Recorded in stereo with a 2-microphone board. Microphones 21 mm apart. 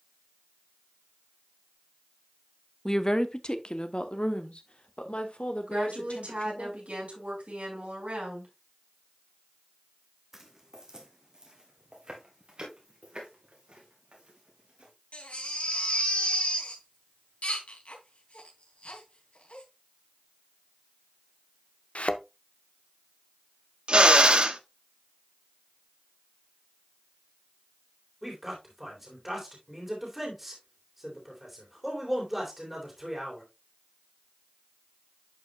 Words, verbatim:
We are very particular about the rooms, but my father grabs a temperature. Gradually, Tad now began to work the animal around. We've got to find some drastic means of defense, said the professor, or we won't last another three hours.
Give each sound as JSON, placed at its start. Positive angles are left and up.
{"t": 2.9, "sound": "a woman speaking", "side_deg": 20, "distance_m": 0.7}
{"t": 5.7, "sound": "a woman speaking", "side_deg": -85, "distance_m": 5.0}
{"t": 10.3, "sound": "footsteps", "side_deg": -15, "distance_m": 1.6}
{"t": 15.1, "sound": "a baby crying", "side_deg": 80, "distance_m": 3.0}
{"t": 21.9, "sound": "a thud", "side_deg": 75, "distance_m": 0.6}
{"t": 23.9, "sound": "a drill", "side_deg": -50, "distance_m": 0.8}
{"t": 28.2, "sound": "a man speaking", "side_deg": -10, "distance_m": 3.0}